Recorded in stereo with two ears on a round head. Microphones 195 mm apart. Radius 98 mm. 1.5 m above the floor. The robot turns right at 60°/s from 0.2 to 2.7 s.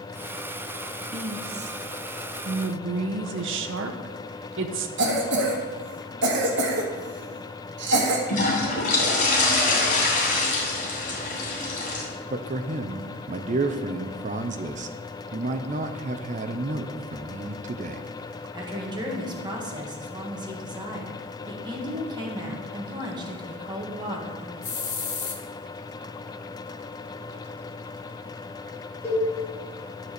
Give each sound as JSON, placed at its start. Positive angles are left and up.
{"t": 1.1, "sound": "a woman speaking", "side_deg": -25, "distance_m": 0.8}
{"t": 5.0, "sound": "a cough", "side_deg": -55, "distance_m": 1.5}
{"t": 8.3, "sound": "a toilet flushing", "side_deg": 35, "distance_m": 2.5}
{"t": 12.3, "sound": "a man speaking", "side_deg": -35, "distance_m": 0.6}
{"t": 18.5, "sound": "a woman speaking", "side_deg": -20, "distance_m": 1.5}
{"t": 24.6, "sound": "a hiss", "side_deg": 35, "distance_m": 1.4}
{"t": 29.0, "sound": "a cowbell", "side_deg": 10, "distance_m": 3.0}